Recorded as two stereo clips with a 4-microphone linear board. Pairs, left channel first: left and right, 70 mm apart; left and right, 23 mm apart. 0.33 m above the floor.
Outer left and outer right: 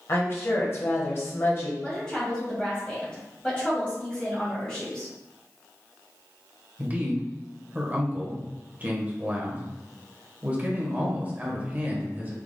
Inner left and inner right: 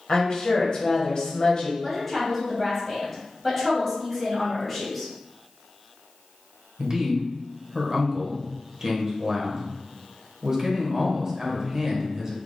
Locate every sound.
0.1 s a woman speaking: 40° left (ahead or behind), 1.2 m
1.8 s a woman speaking: 15° left (ahead or behind), 1.9 m
6.8 s a man speaking: 25° right (ahead or behind), 1.0 m